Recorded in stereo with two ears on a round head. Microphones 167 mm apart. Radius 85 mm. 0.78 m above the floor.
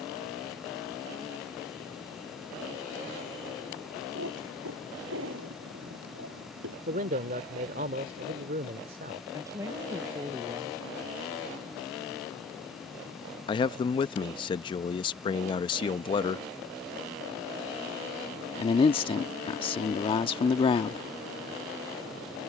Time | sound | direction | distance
4.2 | a cat meowing | 75° right (ahead or behind) | ?
6.9 | a man speaking | 50° right (ahead or behind) | ?
9.3 | a woman speaking | 15° right (ahead or behind) | ?
13.5 | a man speaking | 25° left (ahead or behind) | ?
18.6 | a man speaking | 30° left (ahead or behind) | ?